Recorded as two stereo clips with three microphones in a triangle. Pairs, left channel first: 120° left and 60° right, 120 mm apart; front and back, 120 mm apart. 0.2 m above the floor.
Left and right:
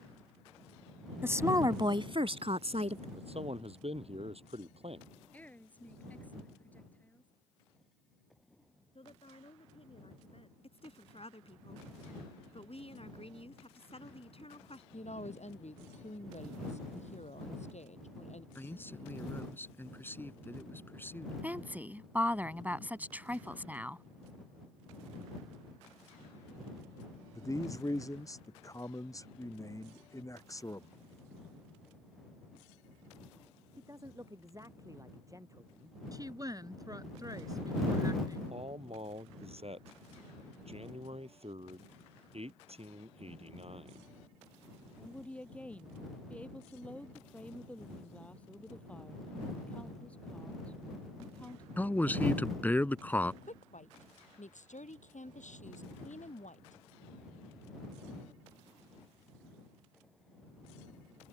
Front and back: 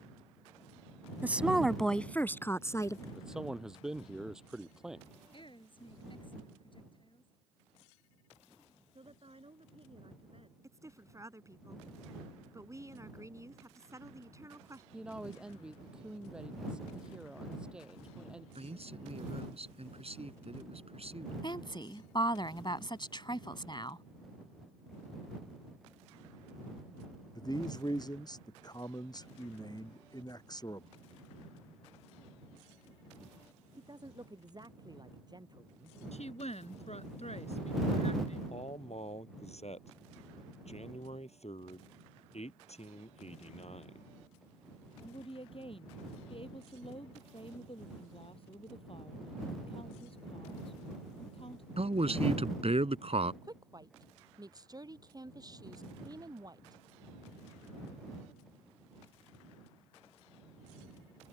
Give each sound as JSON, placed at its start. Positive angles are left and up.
{"t": 1.2, "sound": "a woman speaking", "azimuth_deg": -115}
{"t": 3.1, "sound": "a man speaking", "azimuth_deg": -95}
{"t": 5.3, "sound": "a woman speaking", "azimuth_deg": 45}
{"t": 8.9, "sound": "a woman speaking", "azimuth_deg": 150}
{"t": 10.6, "sound": "a woman speaking", "azimuth_deg": 120}
{"t": 14.9, "sound": "a woman speaking", "azimuth_deg": 100}
{"t": 18.6, "sound": "a man speaking", "azimuth_deg": -170}
{"t": 21.4, "sound": "a woman speaking", "azimuth_deg": 10}
{"t": 27.4, "sound": "a man speaking", "azimuth_deg": 60}
{"t": 33.8, "sound": "a man speaking", "azimuth_deg": -125}
{"t": 36.1, "sound": "a woman speaking", "azimuth_deg": -5}
{"t": 38.5, "sound": "a man speaking", "azimuth_deg": -25}
{"t": 45.0, "sound": "a woman speaking", "azimuth_deg": 40}
{"t": 51.8, "sound": "a man speaking", "azimuth_deg": -165}
{"t": 53.4, "sound": "a woman speaking", "azimuth_deg": 120}